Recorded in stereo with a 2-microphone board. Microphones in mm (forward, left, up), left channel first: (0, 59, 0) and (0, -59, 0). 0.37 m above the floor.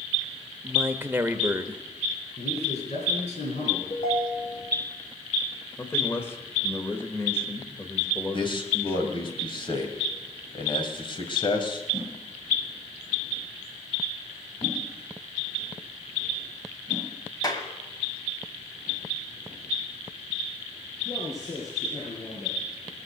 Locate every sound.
0.6 s a man speaking: 15° right (ahead or behind), 0.8 m
2.4 s a man speaking: 65° left (ahead or behind), 5 m
3.9 s a ringtone: 80° left, 4 m
5.8 s a man speaking: 20° left (ahead or behind), 1.6 m
8.3 s a man speaking: 40° left (ahead or behind), 2 m
11.9 s a whoosh: 30° left (ahead or behind), 9 m
17.4 s a clap: 35° left (ahead or behind), 1.6 m
21.1 s a man speaking: 70° left (ahead or behind), 7 m